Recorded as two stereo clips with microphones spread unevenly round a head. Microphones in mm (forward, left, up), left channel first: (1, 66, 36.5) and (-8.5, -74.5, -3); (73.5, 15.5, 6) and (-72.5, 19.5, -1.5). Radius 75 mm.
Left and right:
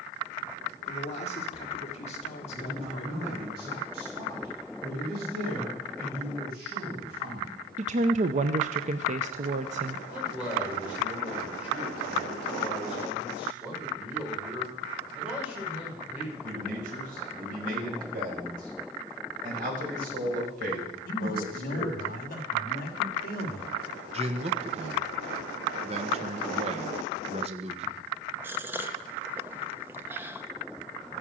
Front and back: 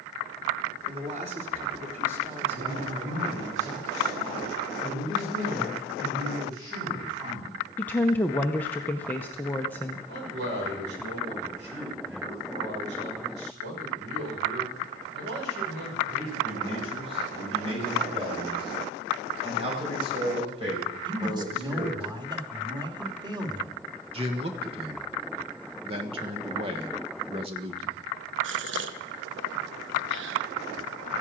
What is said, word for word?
And the last is counting a few stars now. She turned her wonder-stricken face towards him. I'm glad it was him or she before I was on that splendid wheel here. And why should men hate good natures and be made into gods? And how to restore the faith or the spirit? Why the harmonic can fail them. Jane looked at him, then turned away resolutely.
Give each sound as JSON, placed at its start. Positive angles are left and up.
{"t": 0.8, "sound": "a woman speaking", "azimuth_deg": 135, "distance_m": 3.5}
{"t": 2.5, "sound": "a woman speaking", "azimuth_deg": -120, "distance_m": 8.0}
{"t": 7.8, "sound": "a woman speaking", "azimuth_deg": -80, "distance_m": 0.7}
{"t": 10.1, "sound": "a man speaking", "azimuth_deg": -175, "distance_m": 6.0}
{"t": 16.4, "sound": "a man speaking", "azimuth_deg": -125, "distance_m": 6.0}
{"t": 21.1, "sound": "a man speaking", "azimuth_deg": 115, "distance_m": 2.5}
{"t": 24.1, "sound": "a man speaking", "azimuth_deg": -130, "distance_m": 1.5}
{"t": 28.4, "sound": "a gasp", "azimuth_deg": -175, "distance_m": 1.0}